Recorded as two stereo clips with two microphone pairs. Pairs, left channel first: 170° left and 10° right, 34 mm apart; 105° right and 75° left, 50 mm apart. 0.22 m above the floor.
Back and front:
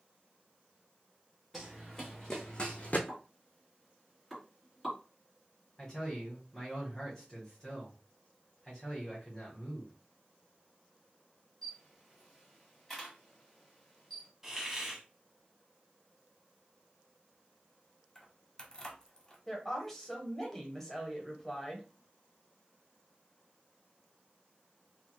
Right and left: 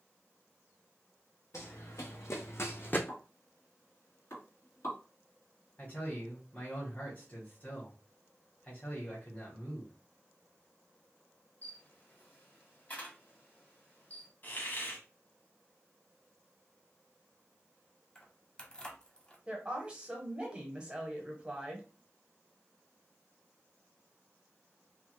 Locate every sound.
1.5 s running footsteps: 100° right, 1.4 m; by 3.0 s 155° right, 0.7 m
3.1 s a pop: 100° right, 2.5 m
5.8 s a man speaking: 125° right, 1.2 m
11.6 s a camera shutter: 100° right, 1.8 m
14.4 s a hiss: 85° right, 0.8 m
18.1 s keys jangling: 150° right, 0.7 m
19.5 s a woman speaking: 90° left, 1.0 m